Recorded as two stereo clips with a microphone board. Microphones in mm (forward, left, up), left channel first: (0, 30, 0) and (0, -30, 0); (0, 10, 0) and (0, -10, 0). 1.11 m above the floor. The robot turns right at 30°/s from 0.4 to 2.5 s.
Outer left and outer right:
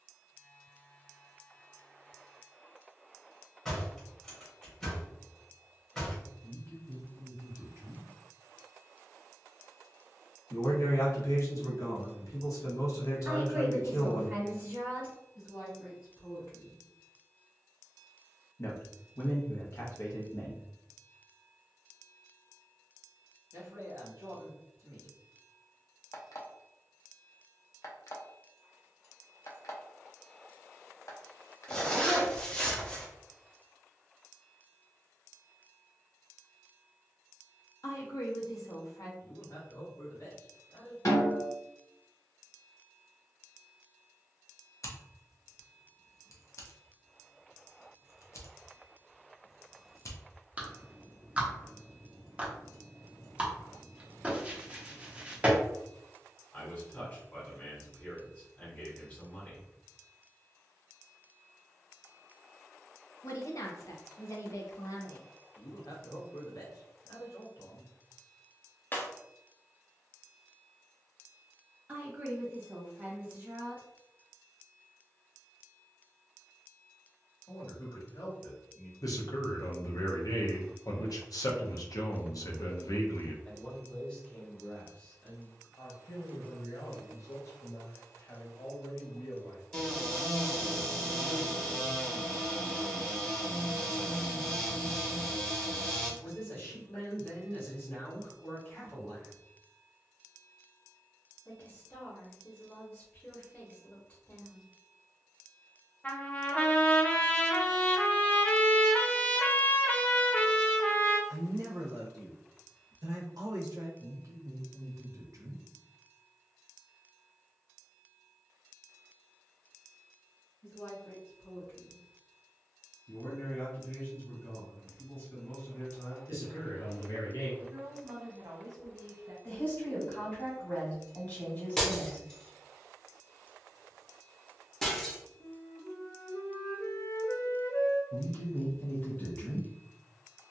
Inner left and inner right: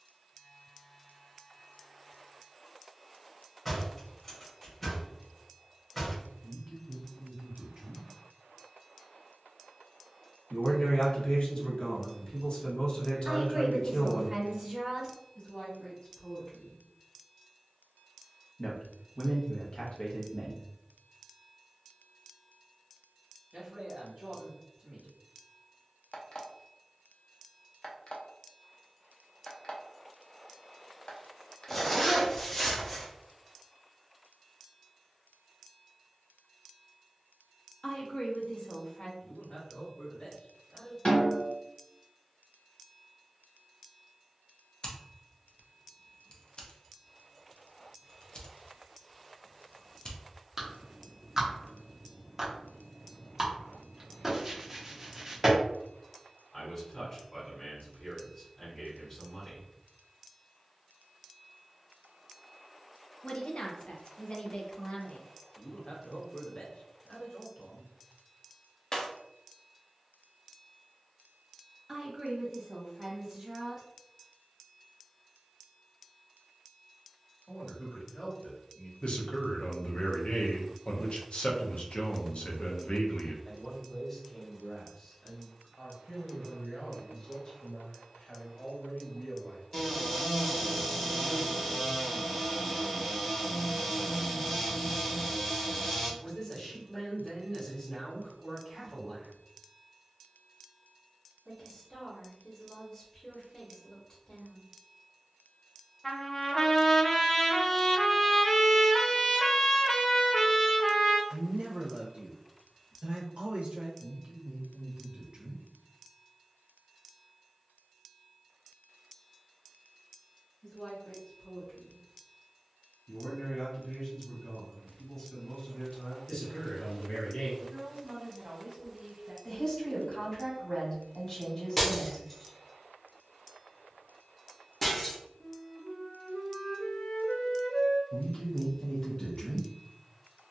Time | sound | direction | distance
3.6 | a door slam | 10° left (ahead or behind) | 1.2 m
6.4 | a man speaking | 55° right (ahead or behind) | 1.7 m
10.5 | a man speaking | 60° left (ahead or behind) | 1.1 m
13.2 | a woman speaking | 40° right (ahead or behind) | 1.1 m
15.3 | a woman speaking | 65° left (ahead or behind) | 1.7 m
18.6 | a man speaking | 50° left (ahead or behind) | 1.0 m
23.5 | a man speaking | 55° right (ahead or behind) | 1.4 m
26.1 | an alarm clock | 55° left (ahead or behind) | 0.6 m
31.7 | a zipper | 15° left (ahead or behind) | 0.7 m
37.8 | a woman speaking | 65° left (ahead or behind) | 1.0 m
39.2 | a man speaking | 65° left (ahead or behind) | 1.4 m
41.0 | a snare drum | 65° left (ahead or behind) | 1.5 m
44.8 | scissors | 50° left (ahead or behind) | 0.6 m
50.6 | a clap | 20° right (ahead or behind) | 0.9 m
56.5 | a man speaking | 25° left (ahead or behind) | 1.7 m
63.2 | a woman speaking | 60° left (ahead or behind) | 0.7 m
65.6 | a man speaking | 80° left | 0.9 m
68.9 | breaking glass | 30° left (ahead or behind) | 0.6 m
71.9 | a woman speaking | 25° right (ahead or behind) | 1.2 m
77.5 | a man speaking | 75° left (ahead or behind) | 1.5 m
79.0 | a man speaking | 70° left (ahead or behind) | 0.7 m
83.5 | a man speaking | 20° left (ahead or behind) | 1.1 m
85.8 | a man speaking | 50° left (ahead or behind) | 1.2 m
89.7 | a cupboard door | 10° left (ahead or behind) | 1.4 m
96.2 | a man speaking | 20° left (ahead or behind) | 1.6 m
101.5 | a woman speaking | 35° left (ahead or behind) | 1.4 m
106.0 | a trumpet | 25° left (ahead or behind) | 0.6 m
111.3 | a man speaking | 80° right | 1.0 m
114.0 | a man speaking | 60° right (ahead or behind) | 0.7 m
120.6 | a woman speaking | 45° left (ahead or behind) | 1.6 m
123.1 | a man speaking | 30° left (ahead or behind) | 1.8 m
126.3 | a man speaking | 70° left (ahead or behind) | 1.7 m
127.6 | a woman speaking | 60° right (ahead or behind) | 0.7 m
129.4 | a woman speaking | 30° left (ahead or behind) | 1.8 m
131.8 | breaking glass | 10° left (ahead or behind) | 0.9 m
135.4 | a flute | 50° left (ahead or behind) | 0.7 m
138.1 | a man speaking | 30° left (ahead or behind) | 0.9 m